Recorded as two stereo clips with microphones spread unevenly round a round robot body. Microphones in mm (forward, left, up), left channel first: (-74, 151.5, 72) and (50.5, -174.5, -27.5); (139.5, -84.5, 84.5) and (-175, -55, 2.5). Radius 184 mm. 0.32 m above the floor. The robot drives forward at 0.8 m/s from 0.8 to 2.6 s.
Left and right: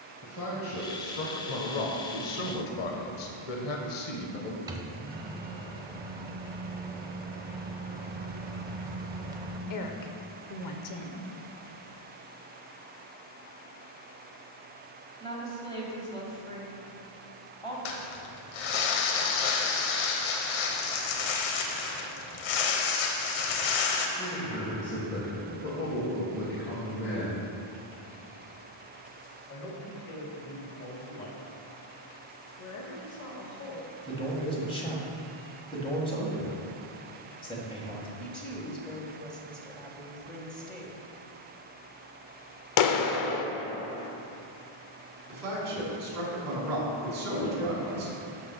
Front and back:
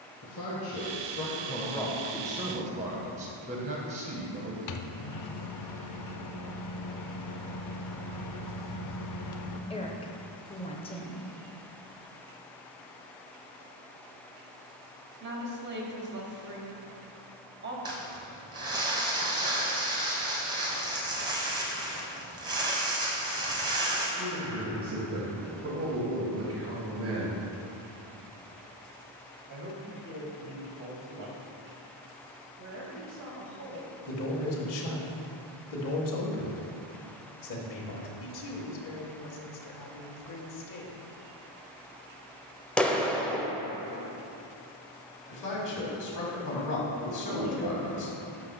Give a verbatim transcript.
A flagship struck upon a rock with so much violence that it had the seed of a... Eric went in. Not a slave is once free. All said that the whole of the common man. I hope you feel that you call to life. Wherever you saw a hole. The door isn't shut. The door's open, said Maybach. He too was very close to Mister Apple's reinstated. The flagship struck upon a rock with so much violence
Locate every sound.
0.2 s a man speaking: 50° left, 1.5 m; by 4.6 s 120° left, 1.4 m
4.7 s a microwave: 15° right, 0.8 m
9.7 s a woman speaking: 80° left, 1.0 m
15.2 s a woman speaking: 160° right, 2 m
17.9 s crumpling: 105° left, 1.3 m
24.2 s a man speaking: 175° left, 2 m
29.5 s a man speaking: 150° left, 2.5 m
32.6 s a woman speaking: 160° left, 1.8 m
34.1 s a man speaking: 25° left, 2 m
38.2 s a woman speaking: 5° left, 1.8 m
42.8 s a clap: 105° left, 0.7 m
45.3 s a man speaking: 40° right, 3 m
47.3 s a woman speaking: 175° right, 3 m